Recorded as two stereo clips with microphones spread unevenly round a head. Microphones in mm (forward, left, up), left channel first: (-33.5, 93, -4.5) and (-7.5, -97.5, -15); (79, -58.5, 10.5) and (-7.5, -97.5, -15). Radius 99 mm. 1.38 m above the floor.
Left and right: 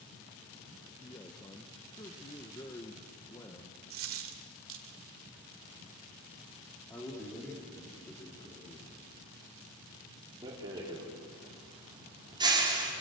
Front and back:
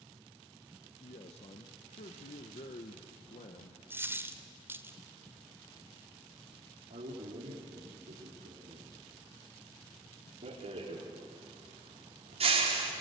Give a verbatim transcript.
Yes, I'm searching it very well. I will be waiting for this to be corrected. Okay.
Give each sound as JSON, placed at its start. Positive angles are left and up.
{"t": 1.0, "sound": "a man speaking", "azimuth_deg": 25, "distance_m": 1.0}
{"t": 3.9, "sound": "a dropped coin", "azimuth_deg": -80, "distance_m": 2.0}
{"t": 6.9, "sound": "a man speaking", "azimuth_deg": 175, "distance_m": 4.0}
{"t": 10.4, "sound": "a rattle", "azimuth_deg": -150, "distance_m": 4.0}